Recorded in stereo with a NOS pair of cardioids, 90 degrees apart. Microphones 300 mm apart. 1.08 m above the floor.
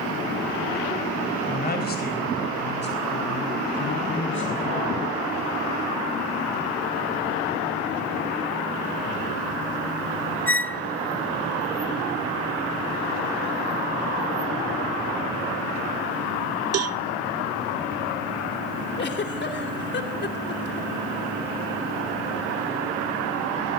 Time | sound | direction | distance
1.5 | a man speaking | 30° left | 4.5 m
10.5 | a squeak | 5° left | 0.7 m
16.7 | a cowbell | 55° right | 0.6 m
19.0 | a giggle | 35° left | 2.5 m